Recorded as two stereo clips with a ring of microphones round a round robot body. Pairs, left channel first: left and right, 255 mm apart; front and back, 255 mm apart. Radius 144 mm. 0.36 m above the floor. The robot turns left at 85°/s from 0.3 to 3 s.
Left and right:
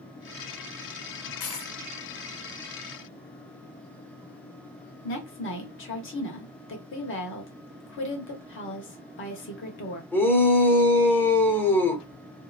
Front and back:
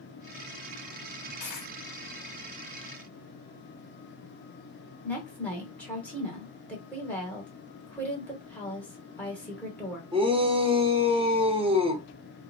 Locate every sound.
1.4 s a dropped coin: 100° left, 1.0 m; by 1.7 s 75° left, 1.0 m
5.0 s a woman speaking: 80° left, 1.4 m
10.1 s a shout: 160° left, 0.8 m